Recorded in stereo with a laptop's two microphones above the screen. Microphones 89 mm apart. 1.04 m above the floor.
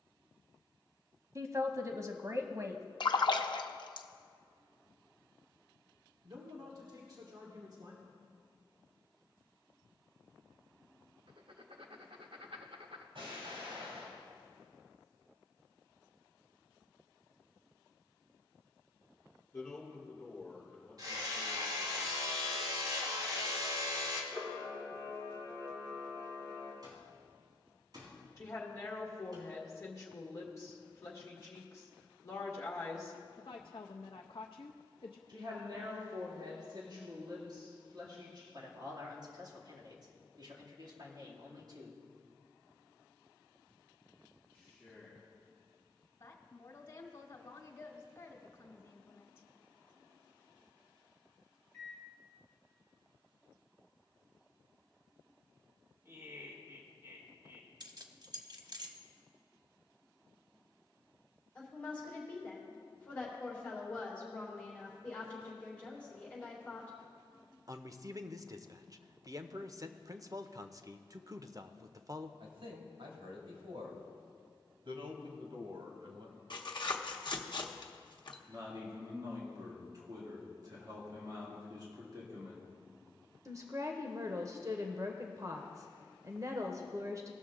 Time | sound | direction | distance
1.4 | a woman speaking | 40° right (ahead or behind) | 0.8 m
3.0 | a splash | 55° left (ahead or behind) | 0.7 m
6.2 | a man speaking | 50° right (ahead or behind) | 1.2 m
11.3 | writing | 80° right | 0.8 m
13.2 | an explosion | 75° right (ahead or behind) | 3.5 m
19.5 | a man speaking | 35° left (ahead or behind) | 3 m
21.0 | hammering | 45° right (ahead or behind) | 1.4 m
24.3 | a camera shutter | 35° right (ahead or behind) | 4 m
26.8 | an alarm clock | 45° right (ahead or behind) | 3.5 m
28.4 | a woman speaking | 35° left (ahead or behind) | 1.7 m
33.4 | a woman speaking | 65° left (ahead or behind) | 0.6 m
35.3 | a woman speaking | 50° right (ahead or behind) | 2.5 m
38.5 | a man speaking | 50° right (ahead or behind) | 2.5 m
44.5 | a man speaking | centre (ahead or behind) | 2.5 m
46.2 | a woman speaking | 45° left (ahead or behind) | 1.2 m
51.7 | a microwave | 15° left (ahead or behind) | 1.8 m
56.0 | laughter | 25° right (ahead or behind) | 1.6 m
57.8 | keys jangling | 55° right (ahead or behind) | 0.8 m
61.5 | a woman speaking | 20° left (ahead or behind) | 3 m
67.7 | a man speaking | 40° right (ahead or behind) | 0.6 m
72.4 | a man speaking | 75° right (ahead or behind) | 2.5 m
74.8 | a man speaking | 65° right (ahead or behind) | 1.6 m
76.5 | tearing paper | 60° left (ahead or behind) | 1.0 m
78.5 | a man speaking | 45° right (ahead or behind) | 2.0 m
83.5 | a woman speaking | 35° right (ahead or behind) | 0.8 m